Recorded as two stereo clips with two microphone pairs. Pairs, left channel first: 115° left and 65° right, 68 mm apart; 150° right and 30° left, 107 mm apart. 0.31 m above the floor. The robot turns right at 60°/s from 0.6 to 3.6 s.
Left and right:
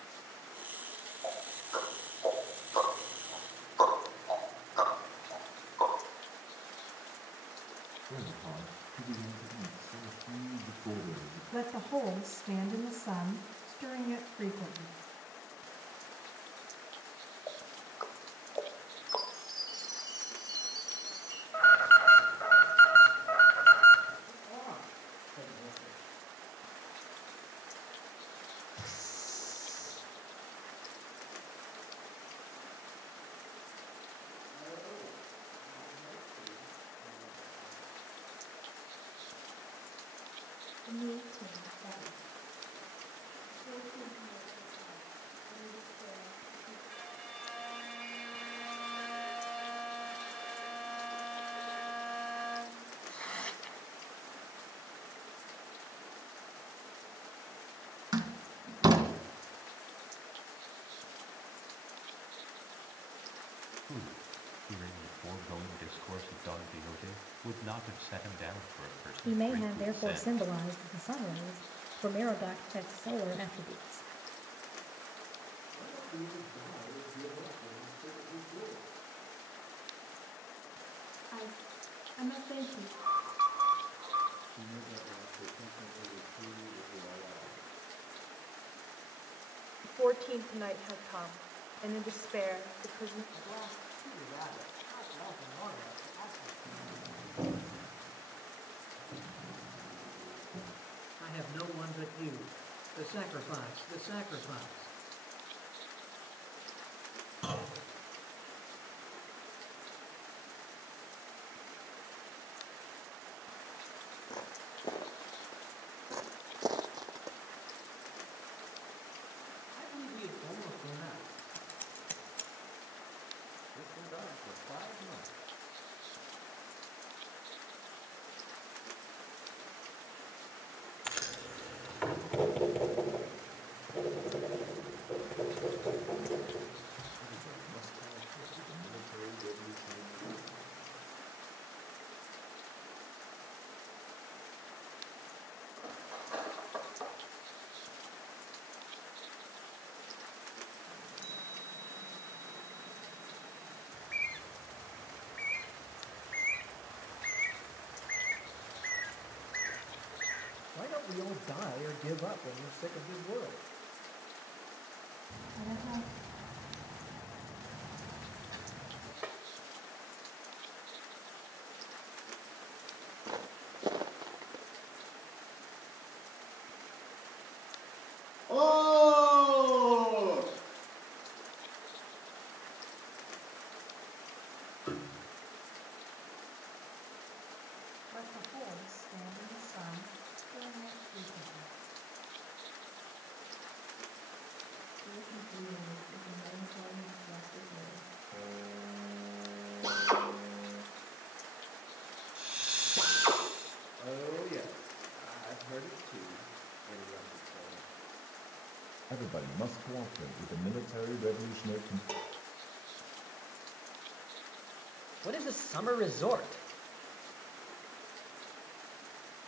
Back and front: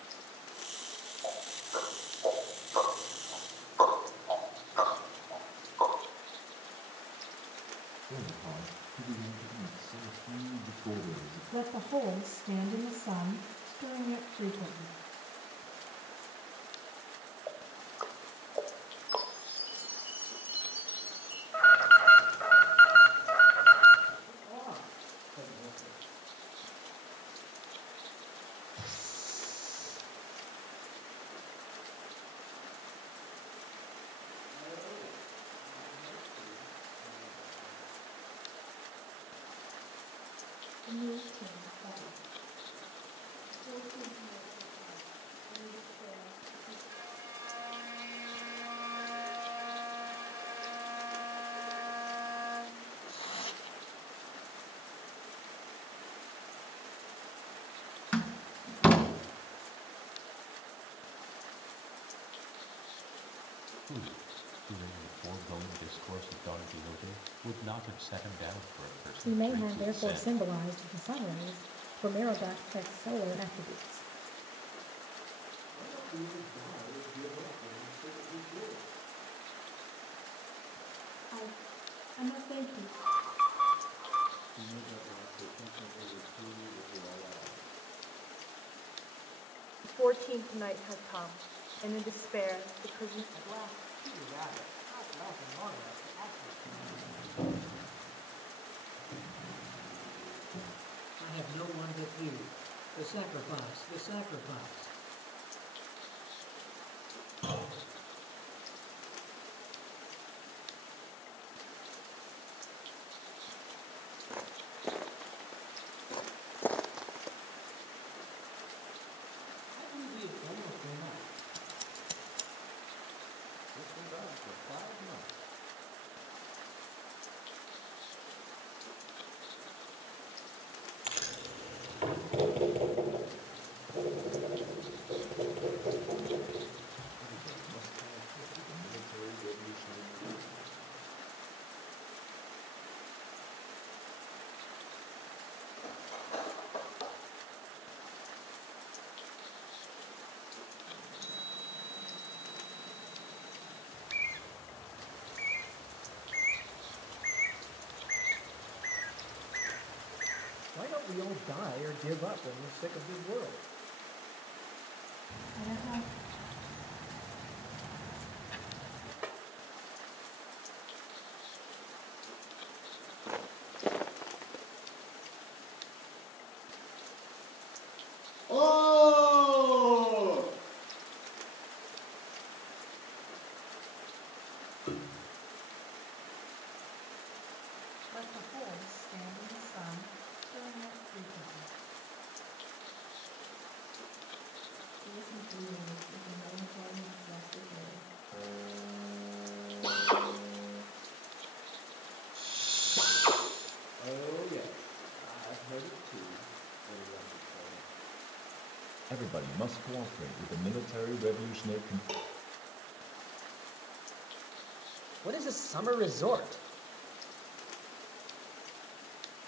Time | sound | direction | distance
1.2 | ticking | straight ahead | 10 m
8.1 | a man speaking | 10° right | 2 m
11.5 | a woman speaking | 25° left | 1.8 m
17.5 | ticking | 100° left | 1.3 m
19.1 | a chime | 40° right | 2.5 m
21.5 | an alarm | 145° left | 2 m
24.3 | a man speaking | 95° left | 6 m
28.7 | a hiss | 80° left | 4.5 m
34.5 | a woman speaking | 80° left | 8.5 m
40.9 | a woman speaking | 70° left | 7 m
43.5 | a woman speaking | 150° left | 7 m
46.9 | a violin | 40° left | 1.5 m
53.0 | tearing paper | 175° right | 2.0 m
58.1 | a door slam | 75° right | 2.5 m
63.9 | a man speaking | 5° right | 1.6 m
69.2 | a woman speaking | 15° left | 1.1 m
75.7 | a man speaking | 120° left | 8 m
81.3 | a woman speaking | 170° left | 3.5 m
82.9 | an alarm | 50° right | 3 m
84.6 | a man speaking | 115° right | 4.5 m
89.8 | a woman speaking | 105° right | 1.3 m
93.3 | a man speaking | 100° left | 3.5 m
96.7 | a sliding door | 125° right | 6.5 m
101.2 | a man speaking | 175° right | 3.5 m
107.4 | a clunk | 20° left | 4.5 m
114.3 | footsteps | 100° left | 1.4 m
116.1 | footsteps | 110° right | 1.0 m
119.8 | a man speaking | 50° left | 4 m
121.4 | scissors | 60° left | 1.4 m
123.8 | a man speaking | 70° left | 4 m
131.0 | writing | 40° left | 6 m
137.2 | a man speaking | 100° right | 3.5 m
140.2 | a piano | 90° left | 4 m
145.8 | cutlery clinking | 135° right | 7.5 m
150.9 | a chime | 50° left | 6.5 m
153.9 | a bird | 160° left | 0.7 m
160.8 | a man speaking | 90° left | 1.1 m
165.3 | a child speaking | 75° right | 2 m
169.2 | a snare drum | 30° right | 1.5 m
173.3 | footsteps | 35° right | 1.2 m
178.5 | a shout | 160° right | 8.5 m
184.9 | a piano | straight behind | 0.6 m
188.1 | a woman speaking | 35° right | 2 m
195.1 | a woman speaking | 145° left | 5.5 m
198.3 | a piano | 55° right | 1.9 m
199.8 | a drill | 105° right | 5.5 m
202.3 | a hiss | 5° left | 1.8 m
204.0 | a woman speaking | 175° right | 4.5 m
209.1 | a man speaking | 115° left | 1.3 m
212.1 | dishes clattering | 50° left | 6 m
215.2 | a man speaking | 55° left | 1.1 m